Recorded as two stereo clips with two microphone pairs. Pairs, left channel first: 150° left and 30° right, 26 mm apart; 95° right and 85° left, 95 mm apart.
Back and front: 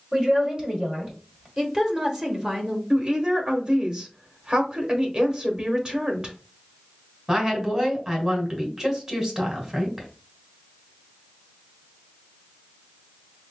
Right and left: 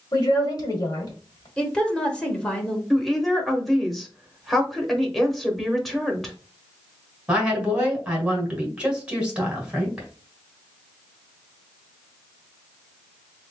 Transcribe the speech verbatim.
We drove into the yard. It does not signify the... To either of these, how could any answer be returned? If I had a boy, I'd want him to be just your style, Frank.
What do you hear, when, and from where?
0.1 s a woman speaking: 75° right, 1.4 m
1.6 s a woman speaking: 25° right, 1.2 m
2.9 s a woman speaking: 5° right, 1.1 m
7.3 s a woman speaking: 15° left, 1.7 m